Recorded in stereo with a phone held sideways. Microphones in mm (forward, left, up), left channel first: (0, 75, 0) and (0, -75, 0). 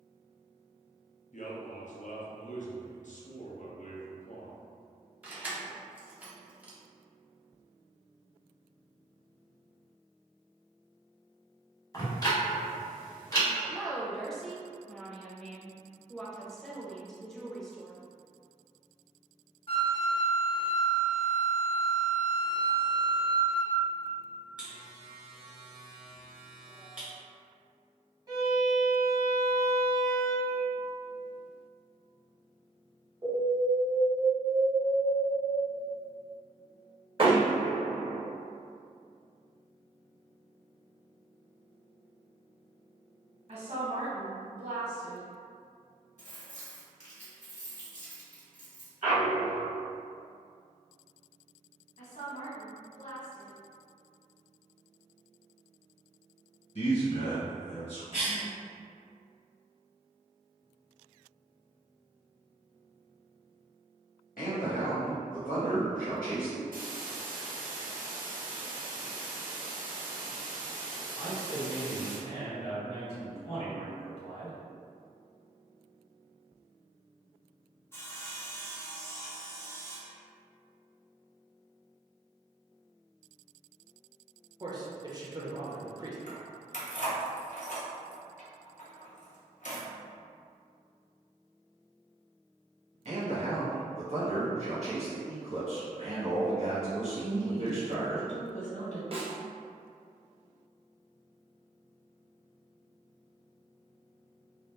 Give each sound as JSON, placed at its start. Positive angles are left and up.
{"t": 1.3, "sound": "a man speaking", "side_deg": 60, "distance_m": 0.6}
{"t": 5.2, "sound": "keys jangling", "side_deg": -10, "distance_m": 0.6}
{"t": 11.9, "sound": "ticking", "side_deg": 25, "distance_m": 1.2}
{"t": 13.7, "sound": "a woman speaking", "side_deg": 5, "distance_m": 0.7}
{"t": 19.7, "sound": "a flute", "side_deg": 40, "distance_m": 0.7}
{"t": 24.6, "sound": "a buzzer", "side_deg": -5, "distance_m": 0.7}
{"t": 28.3, "sound": "a violin", "side_deg": -30, "distance_m": 1.0}
{"t": 33.2, "sound": "an alarm", "side_deg": -40, "distance_m": 1.6}
{"t": 37.2, "sound": "hammering", "side_deg": -40, "distance_m": 0.8}
{"t": 43.5, "sound": "a woman speaking", "side_deg": -50, "distance_m": 1.4}
{"t": 46.2, "sound": "keys jangling", "side_deg": 55, "distance_m": 1.1}
{"t": 49.0, "sound": "a clunk", "side_deg": -50, "distance_m": 0.8}
{"t": 52.0, "sound": "a woman speaking", "side_deg": 55, "distance_m": 1.3}
{"t": 56.8, "sound": "a man speaking", "side_deg": 55, "distance_m": 1.3}
{"t": 58.1, "sound": "a cough", "side_deg": 45, "distance_m": 1.3}
{"t": 64.4, "sound": "a man speaking", "side_deg": 75, "distance_m": 1.1}
{"t": 66.7, "sound": "a hiss", "side_deg": -75, "distance_m": 0.9}
{"t": 71.2, "sound": "a man speaking", "side_deg": 40, "distance_m": 1.3}
{"t": 77.9, "sound": "sawing", "side_deg": 15, "distance_m": 0.5}
{"t": 84.6, "sound": "a man speaking", "side_deg": -30, "distance_m": 0.7}
{"t": 86.3, "sound": "keys jangling", "side_deg": 60, "distance_m": 0.6}
{"t": 93.0, "sound": "a man speaking", "side_deg": -50, "distance_m": 1.3}
{"t": 97.2, "sound": "a woman speaking", "side_deg": 55, "distance_m": 1.2}
{"t": 99.1, "sound": "a snare drum", "side_deg": -40, "distance_m": 0.6}